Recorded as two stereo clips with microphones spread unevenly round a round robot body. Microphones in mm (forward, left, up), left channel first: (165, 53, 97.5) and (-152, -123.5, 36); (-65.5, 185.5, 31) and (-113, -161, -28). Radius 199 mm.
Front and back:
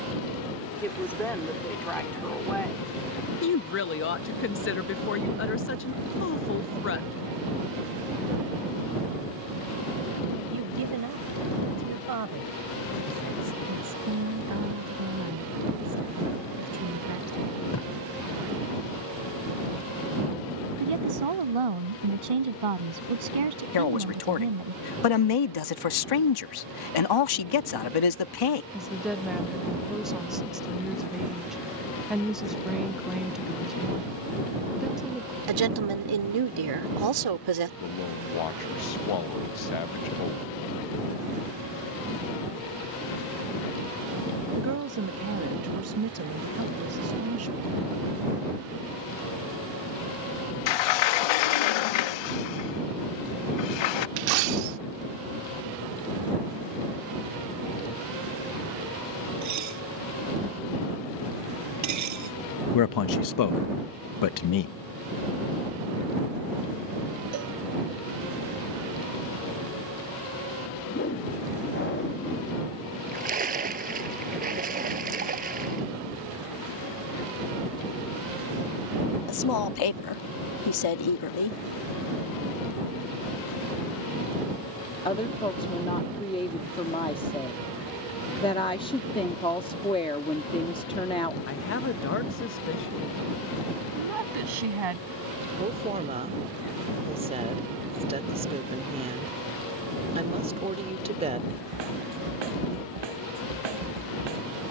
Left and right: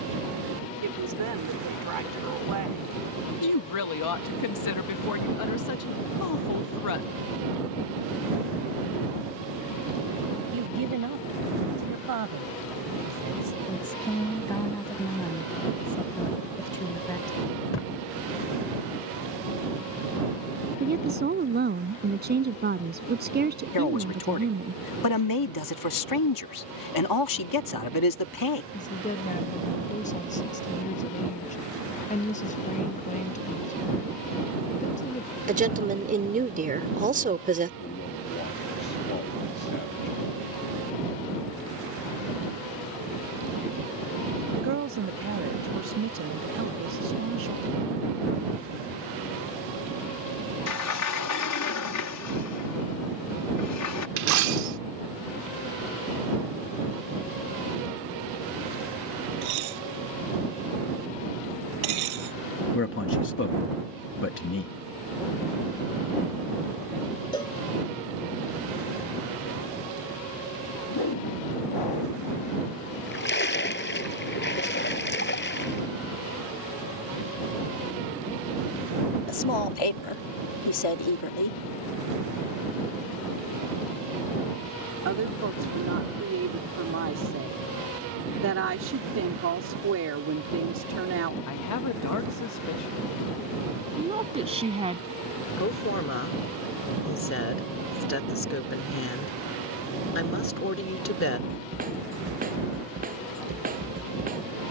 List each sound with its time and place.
0.8 s a woman speaking: 60° right
3.4 s a woman speaking: 80° left
10.5 s a woman speaking: 120° right
13.7 s a woman speaking: 165° left
17.7 s a thud: 60° left
20.8 s a woman speaking: 160° right
23.7 s a man speaking: 45° left
28.7 s a woman speaking: 145° left
35.5 s a woman speaking: 165° right
37.8 s a man speaking: 15° left
44.6 s a woman speaking: 130° right
50.7 s a sliding door: 30° left
54.2 s a dropped coin: 140° right
59.4 s dishes clattering: 110° right
62.7 s a man speaking: 30° left
67.3 s a cowbell: 160° left
70.9 s a whoosh: 90° left
72.9 s a splash: 140° left
79.3 s a woman speaking: 55° left
85.0 s a woman speaking: 50° right
91.5 s a man speaking: 80° left
94.0 s a woman speaking: 170° right
95.6 s a woman speaking: 135° left
101.5 s a snare drum: 165° right